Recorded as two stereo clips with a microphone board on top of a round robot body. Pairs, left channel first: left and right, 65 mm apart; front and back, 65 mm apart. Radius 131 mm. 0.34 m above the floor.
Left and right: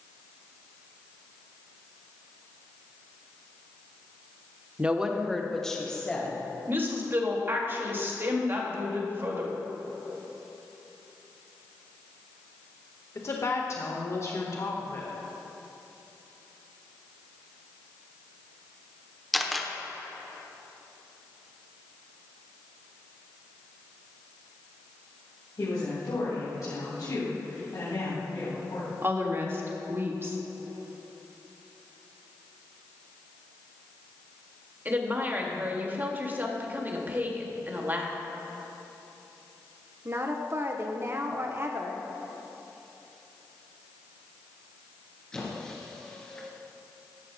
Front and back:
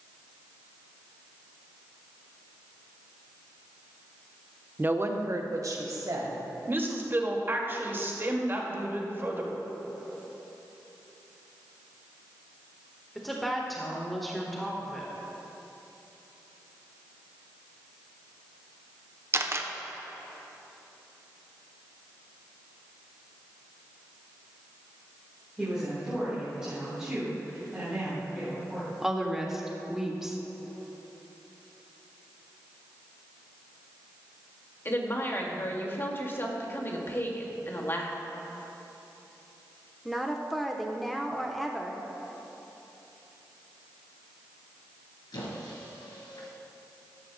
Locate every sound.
4.8 s a woman speaking: 145° right, 1.1 m; by 6.4 s 160° left, 2.5 m
6.7 s a woman speaking: 135° right, 2 m
13.2 s a woman speaking: 90° left, 1.5 m
19.3 s a camera shutter: straight behind, 1.0 m
25.6 s a woman speaking: 105° left, 3.5 m
29.0 s a woman speaking: 100° right, 1.7 m
34.9 s a woman speaking: 40° right, 1.9 m
40.0 s a woman speaking: 90° right, 1.1 m
45.3 s a squeak: 10° left, 2 m